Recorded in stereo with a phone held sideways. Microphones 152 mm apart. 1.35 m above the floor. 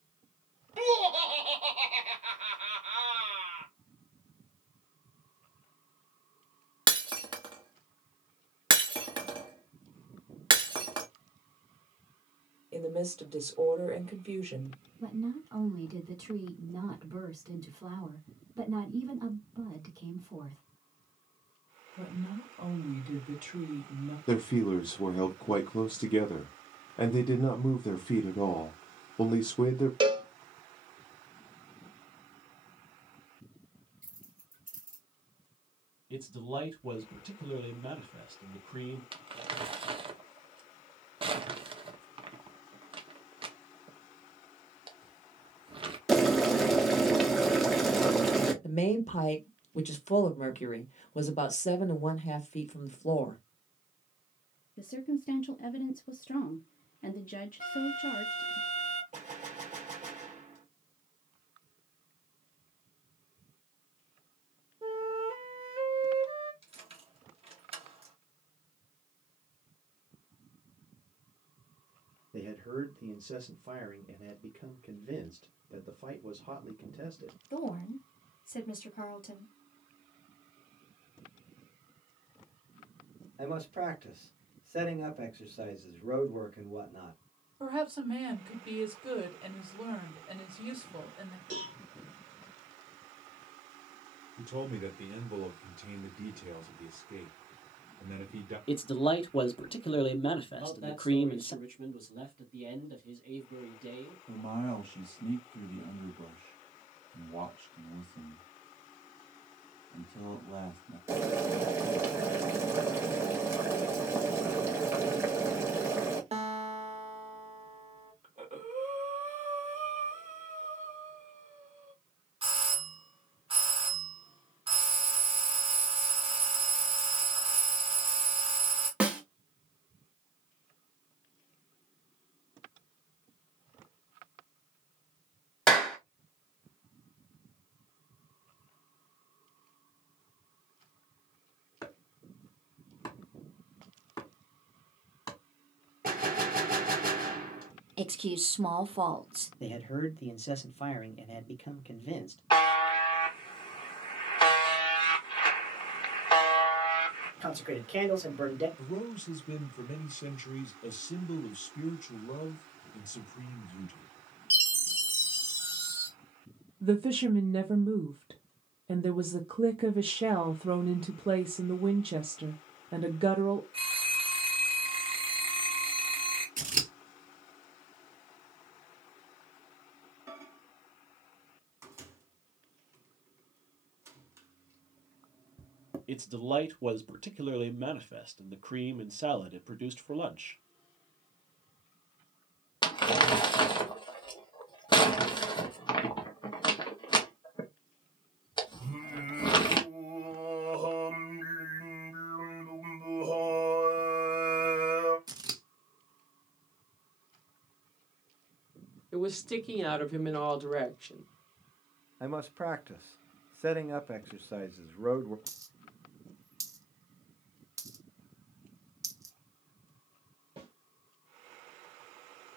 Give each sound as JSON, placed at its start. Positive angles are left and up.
{"t": 0.8, "sound": "laughter", "side_deg": -50, "distance_m": 1.6}
{"t": 6.9, "sound": "breaking glass", "side_deg": -35, "distance_m": 1.1}
{"t": 12.7, "sound": "a woman speaking", "side_deg": -45, "distance_m": 1.6}
{"t": 15.0, "sound": "a woman speaking", "side_deg": -25, "distance_m": 1.6}
{"t": 22.0, "sound": "a woman speaking", "side_deg": -60, "distance_m": 2.0}
{"t": 24.3, "sound": "a man speaking", "side_deg": 35, "distance_m": 0.5}
{"t": 30.0, "sound": "a cowbell", "side_deg": -35, "distance_m": 0.8}
{"t": 34.0, "sound": "keys jangling", "side_deg": -65, "distance_m": 2.0}
{"t": 36.1, "sound": "a man speaking", "side_deg": -35, "distance_m": 1.9}
{"t": 39.1, "sound": "crumpling", "side_deg": -40, "distance_m": 0.6}
{"t": 46.1, "sound": "boiling", "side_deg": 0, "distance_m": 0.9}
{"t": 48.6, "sound": "a woman speaking", "side_deg": 55, "distance_m": 0.9}
{"t": 54.8, "sound": "a woman speaking", "side_deg": 70, "distance_m": 0.6}
{"t": 57.6, "sound": "a flute", "side_deg": 55, "distance_m": 0.7}
{"t": 59.1, "sound": "a gunshot", "side_deg": -60, "distance_m": 2.5}
{"t": 64.8, "sound": "a flute", "side_deg": -40, "distance_m": 1.0}
{"t": 66.6, "sound": "keys jangling", "side_deg": -40, "distance_m": 1.3}
{"t": 72.3, "sound": "a man speaking", "side_deg": -60, "distance_m": 1.0}
{"t": 77.5, "sound": "a woman speaking", "side_deg": 75, "distance_m": 1.1}
{"t": 83.4, "sound": "a man speaking", "side_deg": -80, "distance_m": 2.5}
{"t": 87.6, "sound": "a woman speaking", "side_deg": -35, "distance_m": 1.5}
{"t": 91.5, "sound": "a cowbell", "side_deg": -60, "distance_m": 2.0}
{"t": 94.4, "sound": "a man speaking", "side_deg": -85, "distance_m": 1.5}
{"t": 98.7, "sound": "a man speaking", "side_deg": 40, "distance_m": 0.7}
{"t": 100.5, "sound": "a man speaking", "side_deg": -85, "distance_m": 2.5}
{"t": 104.3, "sound": "a man speaking", "side_deg": -35, "distance_m": 2.0}
{"t": 111.1, "sound": "boiling", "side_deg": -15, "distance_m": 1.2}
{"t": 116.3, "sound": "a guitar", "side_deg": -45, "distance_m": 1.0}
{"t": 118.2, "sound": "breathing", "side_deg": -55, "distance_m": 2.0}
{"t": 122.4, "sound": "a doorbell", "side_deg": -40, "distance_m": 1.1}
{"t": 129.0, "sound": "a snare drum", "side_deg": -10, "distance_m": 0.9}
{"t": 135.7, "sound": "a clap", "side_deg": 5, "distance_m": 1.4}
{"t": 141.8, "sound": "chopping", "side_deg": 25, "distance_m": 1.3}
{"t": 146.0, "sound": "a gunshot", "side_deg": -80, "distance_m": 1.6}
{"t": 148.0, "sound": "a woman speaking", "side_deg": -40, "distance_m": 0.7}
{"t": 149.6, "sound": "a man speaking", "side_deg": 45, "distance_m": 0.7}
{"t": 152.5, "sound": "a buzzer", "side_deg": 35, "distance_m": 1.1}
{"t": 157.4, "sound": "a man speaking", "side_deg": -50, "distance_m": 1.6}
{"t": 158.8, "sound": "a man speaking", "side_deg": 60, "distance_m": 0.9}
{"t": 164.5, "sound": "a chime", "side_deg": -15, "distance_m": 1.3}
{"t": 166.8, "sound": "a woman speaking", "side_deg": -40, "distance_m": 0.6}
{"t": 173.7, "sound": "a phone ringing", "side_deg": -40, "distance_m": 0.8}
{"t": 176.6, "sound": "scissors", "side_deg": -60, "distance_m": 2.5}
{"t": 180.3, "sound": "a microwave", "side_deg": -20, "distance_m": 0.8}
{"t": 186.1, "sound": "a man speaking", "side_deg": -55, "distance_m": 0.7}
{"t": 192.8, "sound": "crumpling", "side_deg": 30, "distance_m": 0.8}
{"t": 198.8, "sound": "singing", "side_deg": -35, "distance_m": 1.8}
{"t": 205.3, "sound": "scissors", "side_deg": -25, "distance_m": 0.7}
{"t": 209.1, "sound": "a woman speaking", "side_deg": 0, "distance_m": 1.0}
{"t": 212.2, "sound": "a man speaking", "side_deg": -15, "distance_m": 0.6}
{"t": 215.5, "sound": "a dropped coin", "side_deg": -25, "distance_m": 0.7}
{"t": 220.6, "sound": "a snare drum", "side_deg": -40, "distance_m": 2.0}